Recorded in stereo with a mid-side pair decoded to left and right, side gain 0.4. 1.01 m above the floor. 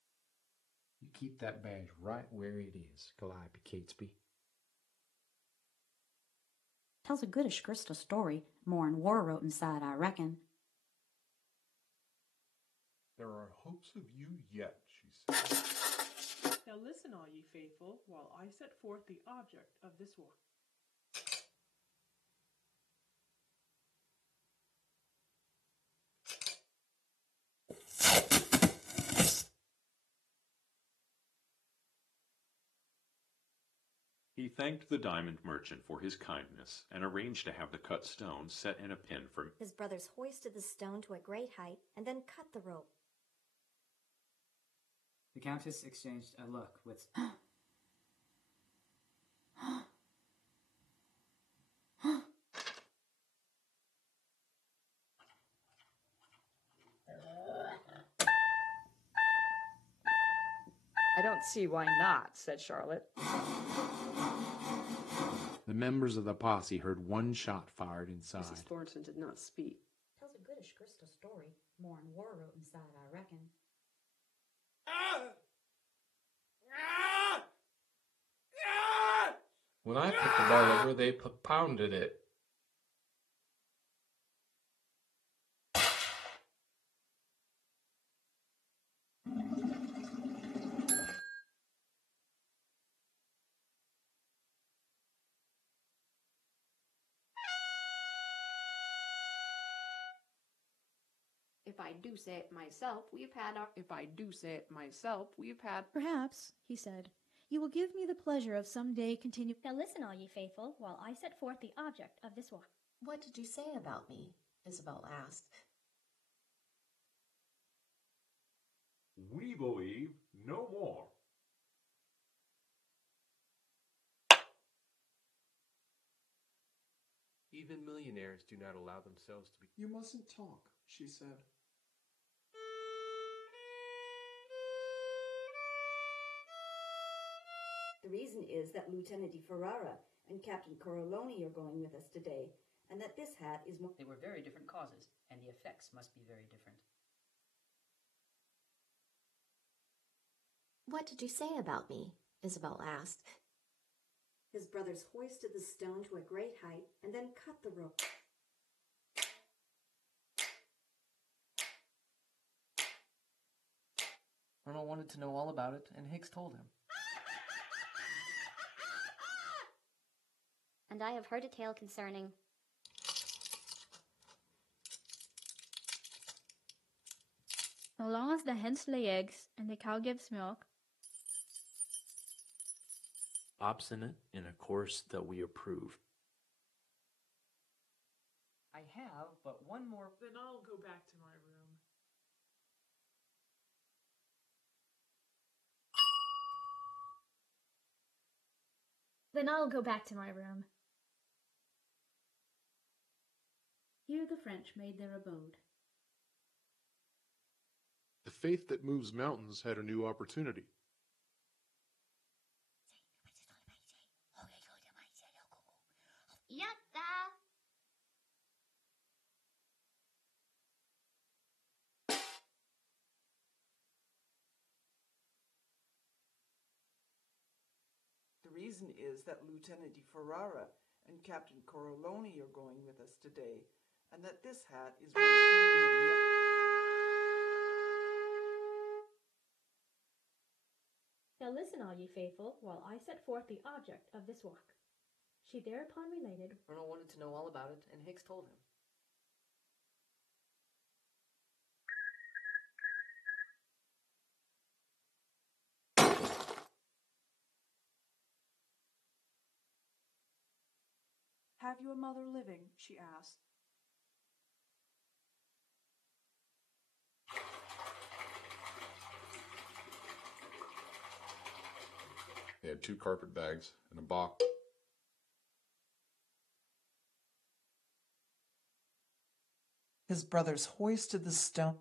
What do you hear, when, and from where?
1.0 s a man speaking: 65° left, 2 m; by 4.2 s 30° right, 0.8 m
7.0 s a woman speaking: 70° left, 0.8 m
13.2 s a man speaking: 50° left, 1.1 m
15.3 s writing: 70° left, 0.5 m
16.7 s a woman speaking: 65° left, 1.1 m
21.1 s a camera shutter: 65° left, 2.5 m
27.7 s tape being pulled: 25° left, 0.9 m
34.4 s a man speaking: 60° left, 0.8 m
39.6 s a woman speaking: 50° right, 0.9 m
45.4 s a man speaking: 55° left, 1.8 m
47.1 s a gasp: 60° right, 1.2 m
52.5 s crumpling: 25° right, 0.7 m
55.2 s chewing: 70° left, 2 m
58.2 s a chime: 60° left, 0.8 m
61.2 s a woman speaking: 25° left, 0.7 m
63.2 s sawing: 55° left, 1.7 m
65.7 s a man speaking: 25° left, 0.6 m
68.4 s a woman speaking: 65° left, 1.0 m
70.2 s a woman speaking: 70° left, 3.5 m
74.9 s a scream: 65° left, 1.5 m
79.8 s a man speaking: 65° right, 1.2 m
85.7 s a gunshot: 70° left, 2.0 m
89.3 s a splash: 35° left, 1.0 m
90.9 s a buzzer: 65° right, 1.5 m
97.4 s a trumpet: 60° left, 1.2 m
101.7 s a woman speaking: 65° left, 1.2 m
103.8 s a woman speaking: 50° left, 0.7 m
106.0 s a woman speaking: 45° right, 0.5 m
109.6 s a woman speaking: 65° left, 0.8 m
113.0 s a woman speaking: 60° left, 1.6 m
119.2 s a man speaking: 65° left, 2.5 m
124.3 s a clap: 25° right, 0.5 m
127.5 s a man speaking: 50° left, 1.0 m
129.8 s a woman speaking: 65° left, 3 m
132.5 s a violin: 35° left, 1.0 m
138.0 s a woman speaking: 65° left, 3 m
144.0 s a man speaking: 65° left, 1.9 m
150.9 s a woman speaking: 55° right, 0.9 m
154.5 s a woman speaking: 70° left, 3 m
158.0 s a finger snap: 40° right, 0.5 m
164.7 s a man speaking: 35° right, 0.9 m
166.9 s laughter: 65° left, 2.5 m
170.9 s a woman speaking: 50° right, 0.8 m
172.8 s a pop: 45° left, 1.0 m
178.0 s a woman speaking: straight ahead, 0.5 m
181.0 s keys jangling: 40° right, 0.7 m
183.6 s a man speaking: 30° left, 0.7 m
188.7 s a man speaking: 55° left, 1.4 m
190.2 s a woman speaking: 70° left, 3 m
195.9 s a bell: 65° left, 1.9 m
199.3 s a woman speaking: 35° right, 0.8 m
204.1 s a woman speaking: 60° left, 2 m
208.3 s a man speaking: 10° right, 0.6 m
212.9 s whispering: 15° right, 0.5 m
216.5 s a woman speaking: 10° left, 0.9 m
222.1 s a snare drum: 50° left, 0.9 m
228.4 s a woman speaking: 65° left, 1.4 m
235.2 s a trumpet: 65° right, 1.1 m
241.4 s a woman speaking: 50° left, 1.0 m
246.7 s a man speaking: 65° left, 1.4 m
251.9 s an alarm: 60° left, 2 m
256.0 s breaking glass: straight ahead, 0.6 m
261.6 s a woman speaking: 70° left, 1.1 m
267.3 s a splash: 65° left, 2 m
272.6 s a man speaking: 50° left, 1.0 m
274.4 s a cowbell: 45° left, 0.6 m
280.1 s a woman speaking: 10° left, 0.8 m